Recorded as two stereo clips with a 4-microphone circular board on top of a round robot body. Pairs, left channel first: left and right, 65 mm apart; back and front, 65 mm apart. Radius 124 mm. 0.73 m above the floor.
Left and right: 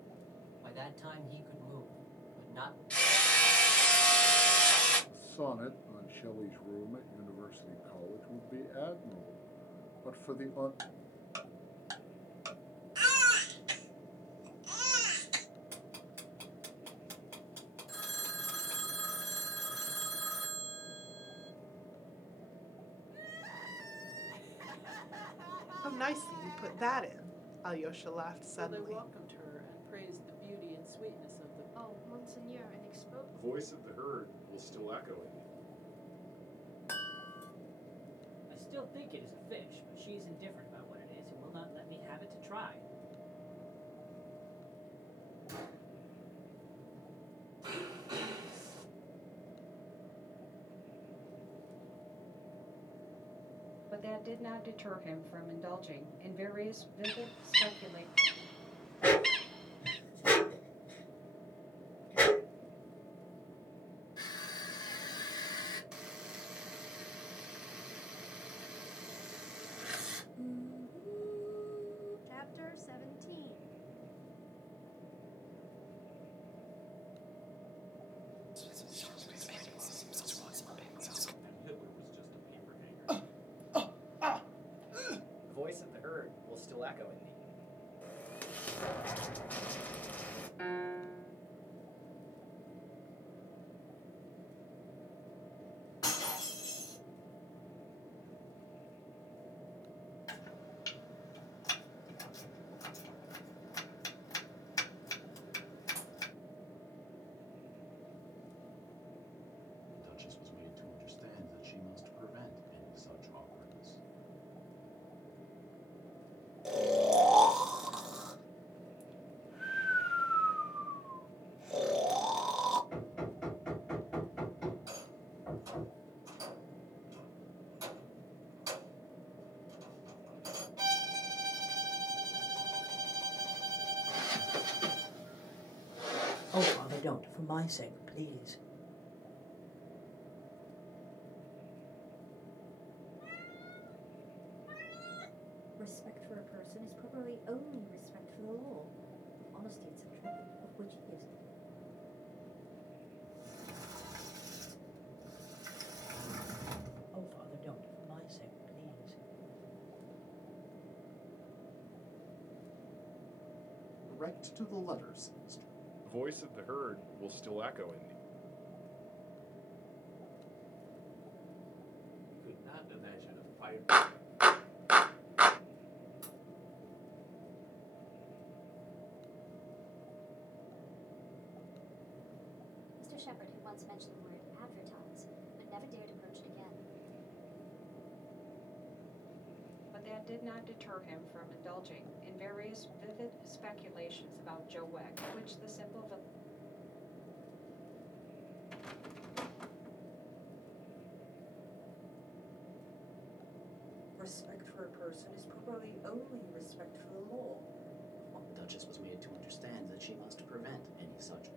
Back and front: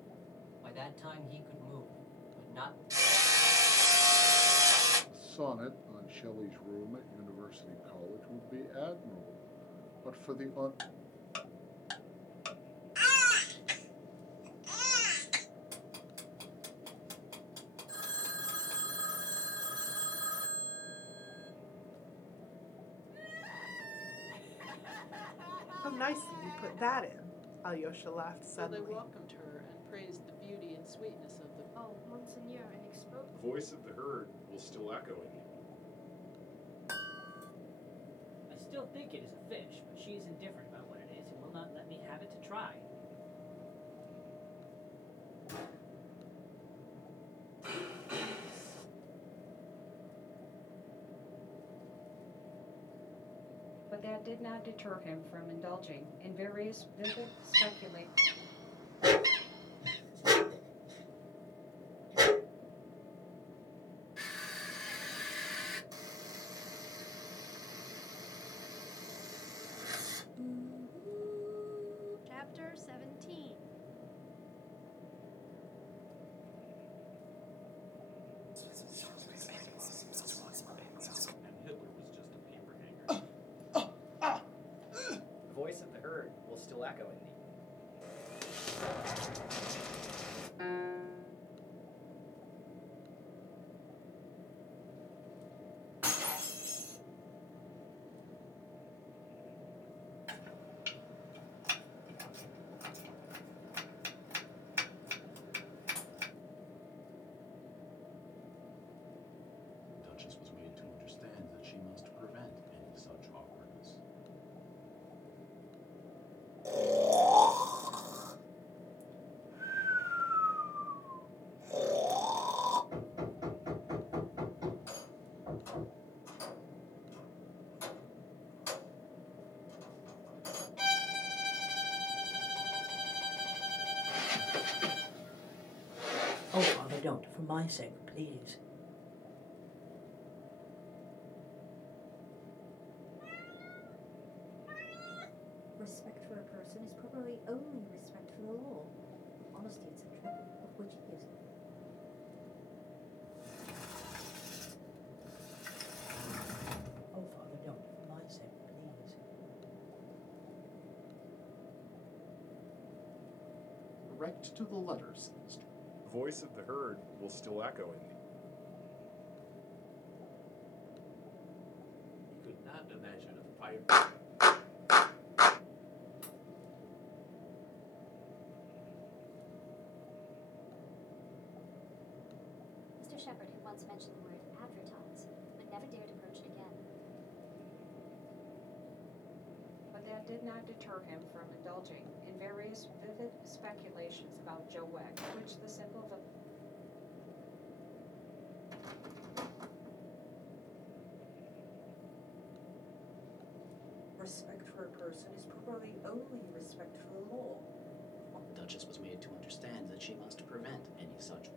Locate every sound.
0.6 s a man speaking: 65° right, 1.8 m
2.9 s hammering: 20° left, 1.3 m
5.1 s a man speaking: 65° left, 0.5 m
10.8 s ticking: 100° right, 1.8 m
12.9 s a baby crying: 80° right, 1.6 m
15.7 s ticking: 40° right, 0.6 m
17.9 s a phone ringing: 5° left, 1.3 m
23.1 s crying: 65° right, 1.8 m
25.8 s a woman speaking: straight behind, 0.6 m
28.6 s a woman speaking: 110° right, 0.9 m
31.8 s a woman speaking: 35° right, 0.9 m
33.3 s a man speaking: 80° right, 1.7 m
36.9 s a chime: 40° left, 1.3 m
38.5 s a man speaking: 65° right, 0.7 m
45.5 s a gunshot: 120° right, 1.4 m
47.6 s throat clearing: 70° right, 1.8 m
53.9 s a woman speaking: 130° right, 1.2 m
57.0 s a bird: 5° left, 0.7 m
59.0 s a dog barking: 20° left, 1.5 m
64.2 s crushing: 95° left, 0.6 m
65.9 s a buzzer: 10° right, 1.1 m
70.4 s singing: 30° left, 1.4 m
72.3 s a woman speaking: 80° left, 0.6 m
78.6 s whispering: 10° right, 0.6 m
81.4 s a man speaking: 70° right, 2 m
83.1 s a shout: 60° right, 0.8 m
85.5 s a man speaking: 125° right, 1.3 m
88.0 s an explosion: 110° left, 1.1 m
90.6 s a piano: 15° left, 1.5 m
96.0 s breaking glass: 60° left, 1.1 m
100.3 s chopping: 55° left, 1.1 m
106.0 s a pop: 100° right, 1.5 m
110.0 s a man speaking: 75° right, 1.8 m
116.7 s snoring: 5° right, 1.1 m
122.9 s hammering: 5° left, 1.4 m
124.9 s a rattle: 120° right, 1.4 m
130.8 s a violin: 80° right, 1.0 m
134.1 s footsteps: 75° right, 1.2 m; by 137.0 s 95° left, 1.3 m
136.5 s a man speaking: 55° left, 1.0 m
143.2 s a cat meowing: 85° left, 0.9 m
145.8 s a woman speaking: 40° right, 0.9 m
150.2 s a guitar: 25° left, 1.7 m
153.2 s a sliding door: 95° right, 1.6 m
157.1 s a man speaking: 15° right, 1.3 m
164.1 s a man speaking: 120° left, 0.9 m
166.1 s a man speaking: 30° right, 0.6 m
172.3 s a man speaking: 95° right, 1.4 m
173.9 s a clap: 155° right, 0.7 m
176.2 s a pop: 75° right, 1.9 m
183.0 s a woman speaking: 65° right, 1.5 m
189.9 s a woman speaking: 15° left, 1.5 m
195.2 s a gunshot: 55° left, 0.6 m
198.7 s a rattle: 10° left, 0.6 m
204.2 s a woman speaking: 60° right, 1.6 m
208.5 s a man speaking: 100° right, 1.5 m